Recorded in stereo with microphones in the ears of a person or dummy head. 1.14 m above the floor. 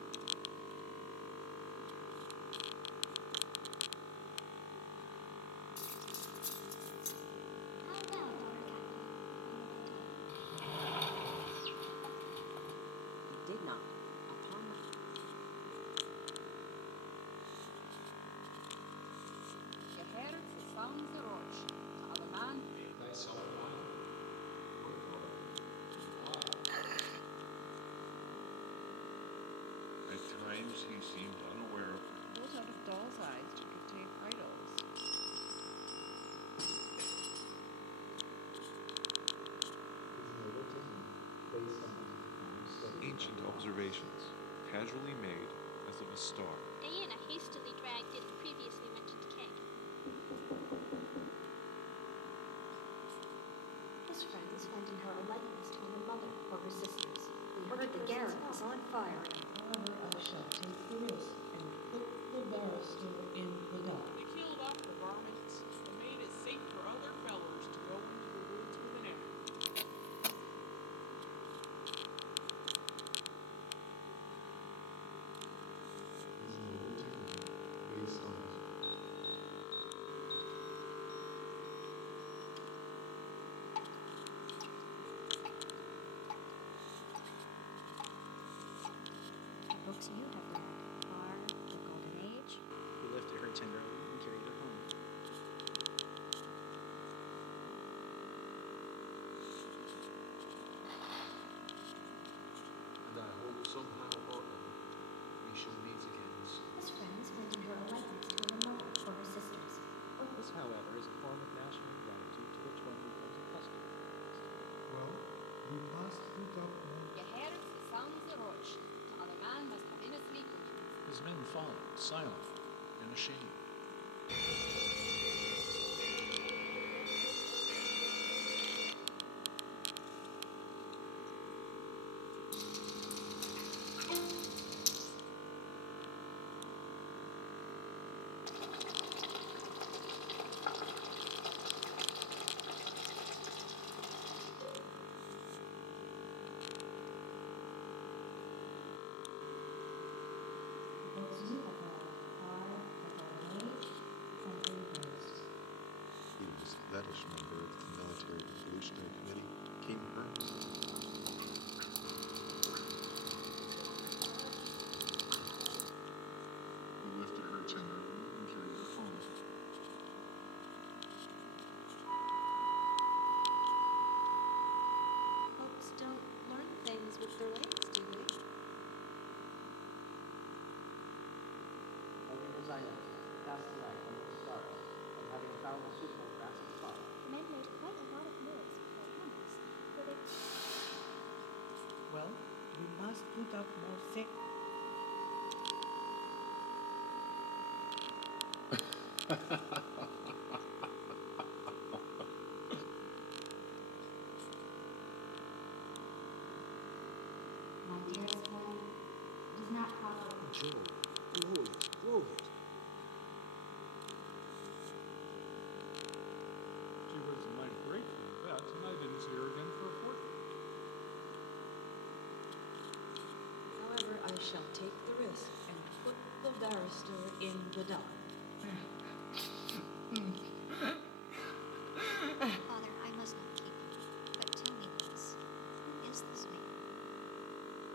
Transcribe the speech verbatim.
He seemed unaware of it. Those out of doll's eyes to contain idols. Ancient observations, casually made as of a star. Diana hastily dragged in the previously mentioned keg. His friends found in her a likeness to her mother or her sisters. We heard the garret was on fire. I shall take the risk and put the barrister in the dock. They killed off the varmints and made it safe for other fellers to go into the woods with an axe. Based on it. Books you have read are The Golden Age. We lifted her tenderly and carried her home. And I hope somehow or other we shall meet again. His friends found in her a likeness to her mother or her sisters. This, however, is a form of national gratitude to which one becomes accustomed. Well, we must put up now. Geherz sounds the roach. The man must have been asleep. His men followed, silent and ashamed. Laddish member of the Military Revolutionary Committee, King Hermes. We lifted her tenderly and carried her home. Folks don't learn things with their legs, do they? Holding his island, cast the light under the stars, and having found the suitable grassy spot. The men made quite a lot of noise with their hammers, for they... Well, we must put up more thick. My dearest one, it is not proper. Joe, blow it, blow it. She was my grateful vet, and I didn't see her again for a fortnight. However, I shall take the risk and put the barrister in the dock. Father, I must not keep you, but tell me this. Who is this man?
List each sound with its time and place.
5.8 s keys jangling: 70° left (ahead or behind), 4.5 m
7.8 s a woman speaking: 75° left (ahead or behind), 9.5 m
10.3 s a sliding door: 10° left (ahead or behind), 1.3 m
13.3 s a woman speaking: 15° right (ahead or behind), 1.2 m
19.9 s a woman speaking: 15° right (ahead or behind), 1.5 m
22.7 s a man speaking: 65° left (ahead or behind), 9 m
26.7 s dishes clattering: 45° right (ahead or behind), 0.6 m
30.1 s a man speaking: 40° right (ahead or behind), 1.6 m
32.3 s a woman speaking: 45° right (ahead or behind), 0.6 m
35.0 s a bell: 50° left (ahead or behind), 5.5 m
40.2 s a man speaking: 35° left (ahead or behind), 5 m
43.0 s a man speaking: 45° left (ahead or behind), 0.5 m
46.8 s a woman speaking: 10° left (ahead or behind), 0.9 m
50.0 s knocking: 55° left (ahead or behind), 1.4 m
54.1 s a woman speaking: 20° left (ahead or behind), 4 m
57.5 s a woman speaking: 5° right (ahead or behind), 4 m
59.5 s a woman speaking: 30° right (ahead or behind), 5.5 m
64.2 s a woman speaking: 75° left (ahead or behind), 2.5 m
69.7 s tape being pulled: 10° left (ahead or behind), 0.9 m
76.4 s a man speaking: 10° right (ahead or behind), 7 m
78.8 s an alarm: 90° left, 5.5 m
83.8 s dripping: 75° left (ahead or behind), 2.5 m
89.7 s a woman speaking: 65° left (ahead or behind), 0.9 m
93.0 s a man speaking: 55° left (ahead or behind), 0.7 m
100.8 s a rattle: centre (ahead or behind), 10 m
103.0 s a man speaking: 10° right (ahead or behind), 3.5 m
106.8 s a woman speaking: 45° left (ahead or behind), 5.5 m
110.4 s a man speaking: 30° left (ahead or behind), 0.8 m
114.9 s a man speaking: 55° left (ahead or behind), 4.5 m
117.2 s a woman speaking: 35° left (ahead or behind), 3 m
121.1 s a man speaking: 65° left (ahead or behind), 1.6 m
124.3 s a fire alarm: 30° left (ahead or behind), 1.7 m
132.5 s dripping: 60° left (ahead or behind), 7 m
134.1 s a violin: 20° left (ahead or behind), 1.9 m
138.5 s boiling: 40° left (ahead or behind), 4 m
144.6 s a cowbell: 75° left (ahead or behind), 8 m
151.0 s a woman speaking: 30° right (ahead or behind), 9 m
156.4 s a man speaking: 80° left, 2.5 m
160.4 s dripping: 20° right (ahead or behind), 0.5 m
167.0 s a man speaking: 90° left, 5 m
172.1 s a flute: 15° left (ahead or behind), 1.8 m
175.6 s a woman speaking: 70° left (ahead or behind), 3.5 m
182.3 s a man speaking: centre (ahead or behind), 4 m
187.2 s a woman speaking: 20° right (ahead or behind), 1.3 m
190.2 s a hiss: 15° left (ahead or behind), 3 m
192.1 s a man speaking: 35° left (ahead or behind), 2 m
194.3 s a flute: 50° left (ahead or behind), 3.5 m
198.7 s laughter: 15° left (ahead or behind), 0.6 m
207.8 s a woman speaking: 40° left (ahead or behind), 9 m
210.4 s a man speaking: 60° right (ahead or behind), 0.7 m
217.1 s a man speaking: 65° left (ahead or behind), 0.9 m
223.8 s a woman speaking: 65° left (ahead or behind), 4.5 m
228.6 s crying: centre (ahead or behind), 1.4 m
232.7 s a woman speaking: 85° left, 1.8 m